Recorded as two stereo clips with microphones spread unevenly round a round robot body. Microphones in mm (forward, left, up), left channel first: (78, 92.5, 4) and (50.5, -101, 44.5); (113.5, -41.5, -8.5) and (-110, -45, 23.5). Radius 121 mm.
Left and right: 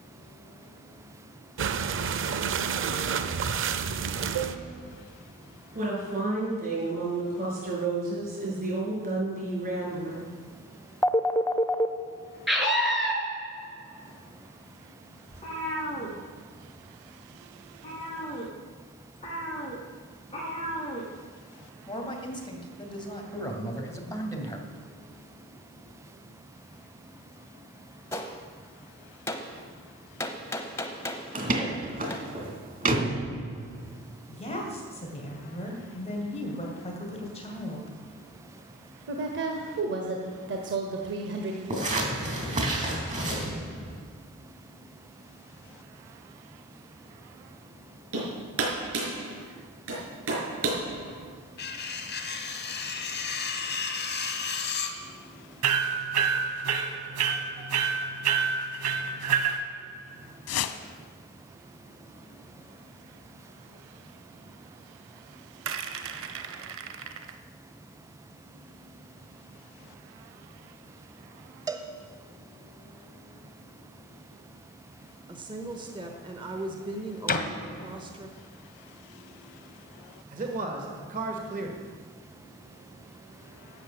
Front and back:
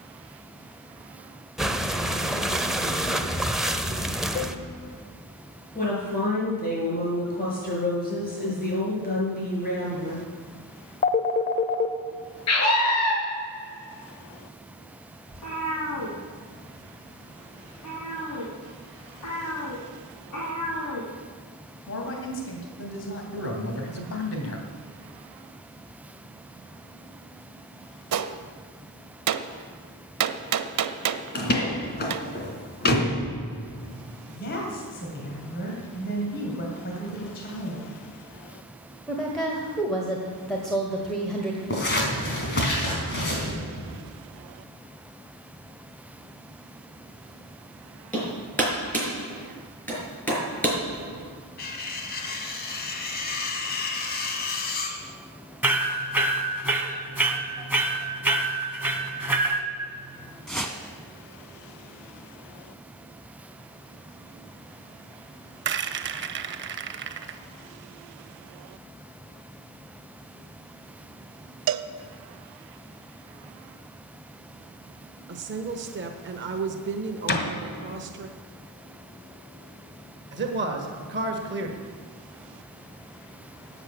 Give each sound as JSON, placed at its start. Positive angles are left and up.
{"t": 1.6, "sound": "breathing", "azimuth_deg": -85, "distance_m": 0.7}
{"t": 4.3, "sound": "a cowbell", "azimuth_deg": -65, "distance_m": 0.6}
{"t": 5.8, "sound": "a woman speaking", "azimuth_deg": -50, "distance_m": 6.5}
{"t": 11.0, "sound": "a phone ringing", "azimuth_deg": 25, "distance_m": 0.8}
{"t": 12.5, "sound": "a scream", "azimuth_deg": -10, "distance_m": 5.0}
{"t": 15.3, "sound": "a cat meowing", "azimuth_deg": 20, "distance_m": 7.0}
{"t": 21.9, "sound": "a woman speaking", "azimuth_deg": 25, "distance_m": 2.0}
{"t": 23.3, "sound": "a man speaking", "azimuth_deg": 15, "distance_m": 2.5}
{"t": 28.1, "sound": "a gunshot", "azimuth_deg": 155, "distance_m": 0.6}
{"t": 31.4, "sound": "a door slam", "azimuth_deg": -45, "distance_m": 2.5}
{"t": 34.3, "sound": "a woman speaking", "azimuth_deg": 40, "distance_m": 2.5}
{"t": 39.1, "sound": "a woman speaking", "azimuth_deg": -80, "distance_m": 1.4}
{"t": 41.7, "sound": "scissors", "azimuth_deg": -40, "distance_m": 4.0}
{"t": 48.1, "sound": "hammering", "azimuth_deg": -80, "distance_m": 5.5}
{"t": 51.6, "sound": "cutlery clinking", "azimuth_deg": 55, "distance_m": 1.5}
{"t": 55.6, "sound": "hammering", "azimuth_deg": -95, "distance_m": 1.3}
{"t": 60.5, "sound": "a whoosh", "azimuth_deg": 90, "distance_m": 0.6}
{"t": 65.7, "sound": "a rattle", "azimuth_deg": -135, "distance_m": 0.8}
{"t": 71.7, "sound": "a cowbell", "azimuth_deg": 180, "distance_m": 0.6}
{"t": 75.3, "sound": "a woman speaking", "azimuth_deg": -170, "distance_m": 1.0}
{"t": 77.3, "sound": "a door slam", "azimuth_deg": 45, "distance_m": 1.8}
{"t": 80.3, "sound": "a man speaking", "azimuth_deg": -150, "distance_m": 1.5}